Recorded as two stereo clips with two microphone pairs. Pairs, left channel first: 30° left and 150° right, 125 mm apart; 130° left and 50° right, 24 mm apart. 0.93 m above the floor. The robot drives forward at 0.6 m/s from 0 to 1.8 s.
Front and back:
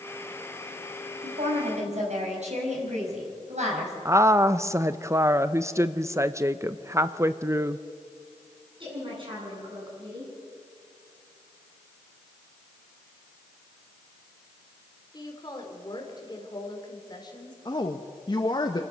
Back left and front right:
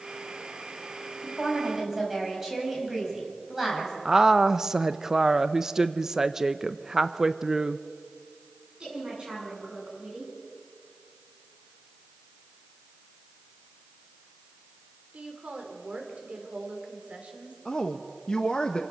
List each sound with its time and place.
1.2 s a woman speaking: 125° right, 5.5 m
4.0 s a woman speaking: 95° right, 0.5 m
8.8 s a woman speaking: 100° right, 9.5 m
15.1 s a woman speaking: 25° right, 3.5 m
17.6 s a woman speaking: 70° left, 0.9 m